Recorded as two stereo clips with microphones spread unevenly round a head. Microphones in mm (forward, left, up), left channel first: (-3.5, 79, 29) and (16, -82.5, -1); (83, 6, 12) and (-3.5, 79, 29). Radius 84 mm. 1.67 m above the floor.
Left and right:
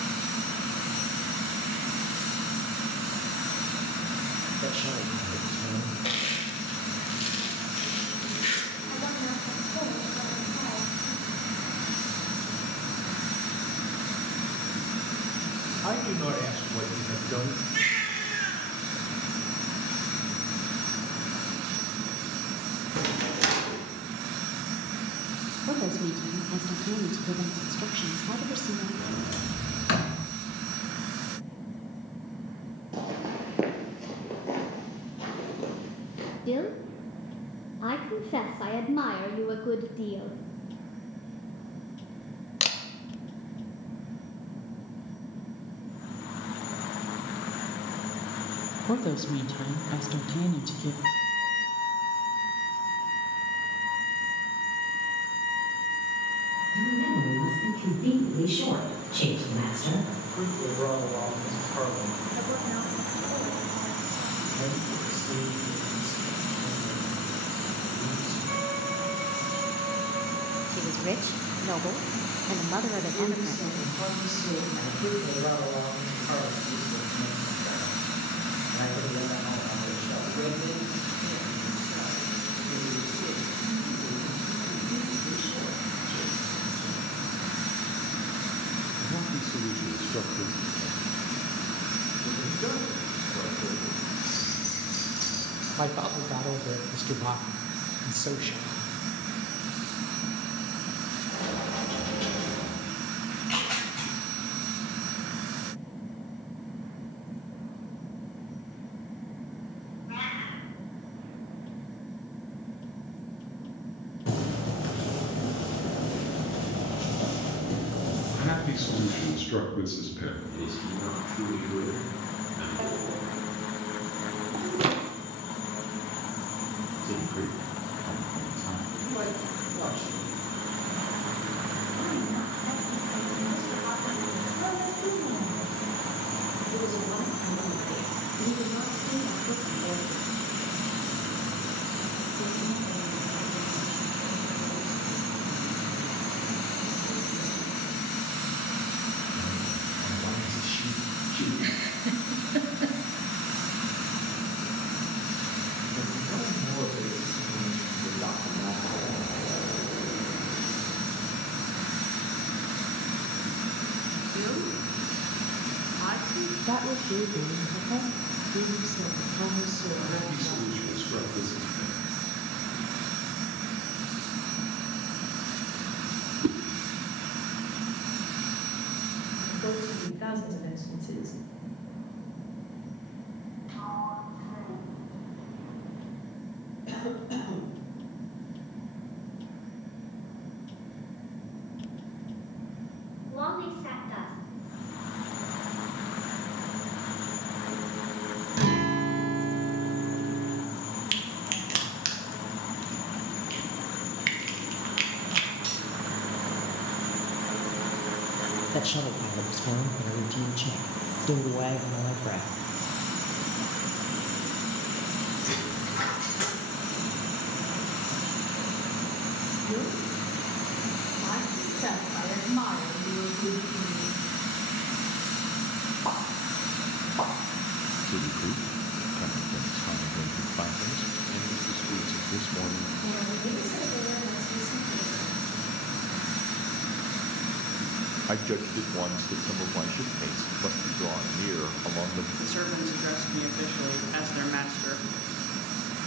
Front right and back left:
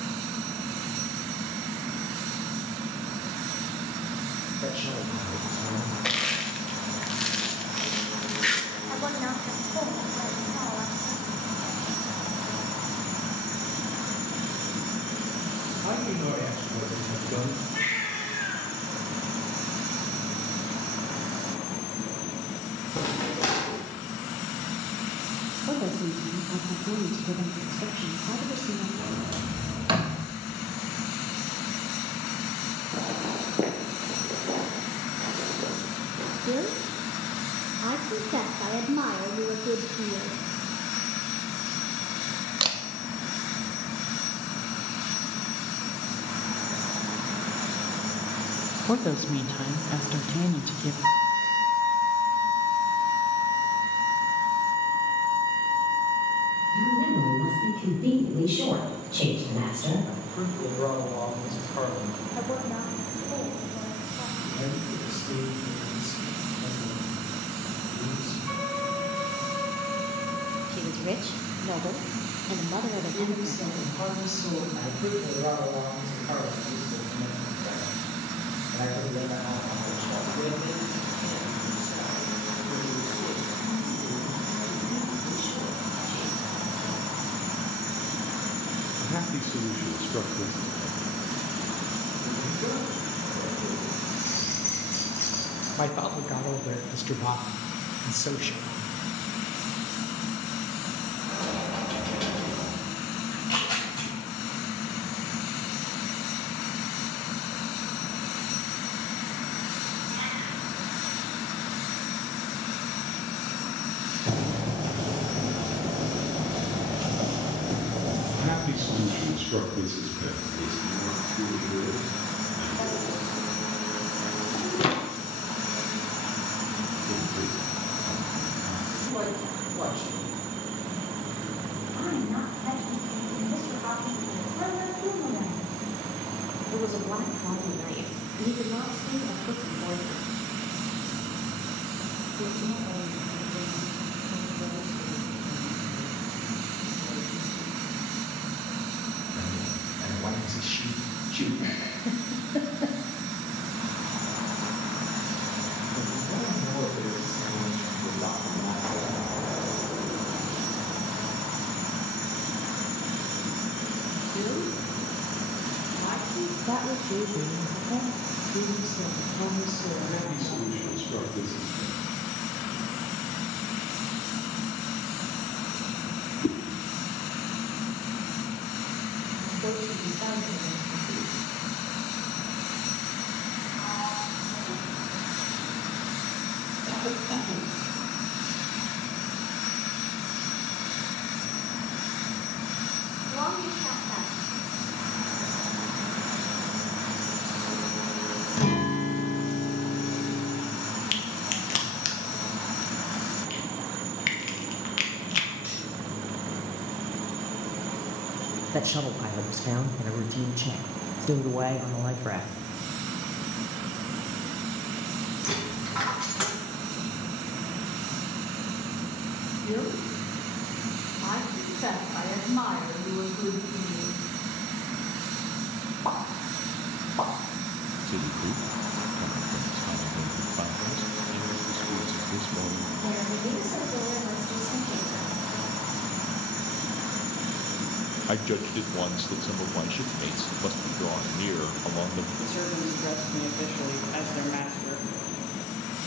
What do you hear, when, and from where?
4.6 s a man speaking: 140° right, 1.3 m
6.0 s crushing: 50° left, 1.2 m
8.9 s a woman speaking: 45° left, 2 m
15.8 s a man speaking: 175° right, 1.9 m
17.7 s a baby crying: 120° right, 1.0 m
22.9 s a crack: 115° right, 1.8 m
25.7 s a woman speaking: 150° right, 1.3 m
29.0 s a sliding door: 95° left, 2 m
32.9 s footsteps: 145° right, 1.9 m; by 36.3 s 125° left, 3 m
36.5 s a woman speaking: 135° left, 0.6 m
42.6 s a camera shutter: 120° left, 0.7 m
48.9 s a woman speaking: 40° left, 0.7 m
51.0 s a trumpet: 85° left, 1.0 m
56.7 s a woman speaking: 85° left, 4 m
60.1 s a man speaking: 10° left, 2.5 m
62.4 s a woman speaking: 120° right, 1.9 m
64.4 s a man speaking: 25° left, 4 m
68.5 s a violin: 70° left, 4.5 m
70.7 s a woman speaking: 160° right, 0.7 m
72.9 s a woman speaking: 25° left, 4 m
74.8 s a man speaking: 125° left, 2 m
80.3 s a man speaking: 45° right, 2 m
83.5 s a woman speaking: 40° right, 2.5 m
89.0 s a man speaking: 35° left, 0.7 m
92.2 s a man speaking: 165° left, 1.9 m
94.1 s keys jangling: 35° left, 2 m
95.8 s a man speaking: 20° right, 0.9 m
101.3 s knocking: 55° left, 5.5 m
103.3 s tearing paper: 15° left, 5 m
110.1 s a cat meowing: 140° left, 2 m
114.3 s boiling: 85° left, 2.5 m
118.3 s a man speaking: 130° left, 1.2 m
120.5 s a man speaking: 10° left, 4 m
122.8 s a drawer: 35° right, 0.9 m
127.0 s a man speaking: 175° left, 1.2 m
128.9 s a man speaking: 60° left, 6 m
131.8 s a woman speaking: 70° left, 5.5 m
136.7 s a woman speaking: 70° left, 2.5 m
142.4 s a woman speaking: 105° left, 2 m
149.3 s a man speaking: 55° left, 4.5 m
151.6 s a giggle: 115° right, 1.0 m
155.9 s a man speaking: 5° left, 2.5 m
158.8 s an explosion: 45° left, 1.1 m
164.3 s a woman speaking: 85° right, 1.6 m
166.7 s a woman speaking: 145° right, 0.8 m
168.3 s a woman speaking: 50° right, 2 m
170.0 s a man speaking: 85° right, 2 m
176.4 s a whoosh: 85° right, 0.7 m
179.3 s a woman speaking: 125° left, 2.5 m
183.7 s a sliding door: 5° left, 4.5 m
186.9 s a cough: 50° left, 2.5 m
193.3 s a woman speaking: 55° left, 6 m
198.6 s a guitar: 65° right, 1.1 m
201.1 s a crack: 40° right, 1.4 m
205.6 s cutlery clinking: 145° right, 1.4 m
208.7 s a man speaking: 95° left, 0.7 m
215.4 s a dropped coin: 60° left, 5.5 m
219.6 s a woman speaking: 20° left, 3 m
226.1 s a pop: 20° left, 4 m
228.1 s a man speaking: 140° left, 0.5 m
233.0 s a woman speaking: 70° left, 5.5 m
238.3 s a man speaking: 5° right, 0.5 m
242.4 s a man speaking: 90° right, 1.1 m